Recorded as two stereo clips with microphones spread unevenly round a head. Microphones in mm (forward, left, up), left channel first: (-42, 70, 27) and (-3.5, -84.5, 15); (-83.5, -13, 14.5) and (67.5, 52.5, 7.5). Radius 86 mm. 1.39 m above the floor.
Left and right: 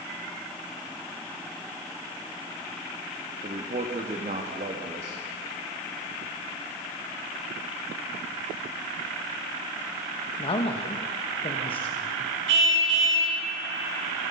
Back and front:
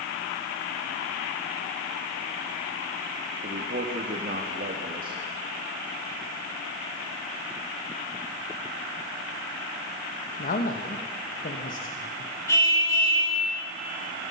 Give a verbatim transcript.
The reporter did not like this. Now, now,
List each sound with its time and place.
3.4 s a man speaking: 20° right, 2 m
10.4 s a man speaking: 160° left, 1.7 m
12.5 s a car horn: 80° right, 10 m